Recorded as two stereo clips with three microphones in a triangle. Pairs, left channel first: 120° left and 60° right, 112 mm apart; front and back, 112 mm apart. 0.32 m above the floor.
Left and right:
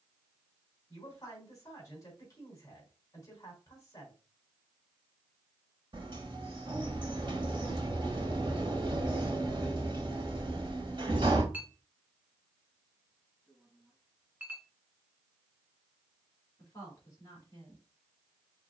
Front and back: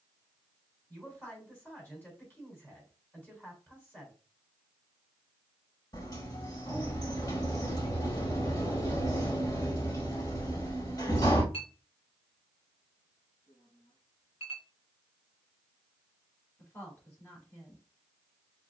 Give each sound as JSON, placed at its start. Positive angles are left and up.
{"t": 0.9, "sound": "a man speaking", "azimuth_deg": 70, "distance_m": 3.0}
{"t": 5.9, "sound": "a sliding door", "azimuth_deg": -40, "distance_m": 1.9}
{"t": 11.5, "sound": "a clink", "azimuth_deg": 15, "distance_m": 1.9}
{"t": 16.6, "sound": "a woman speaking", "azimuth_deg": 65, "distance_m": 3.5}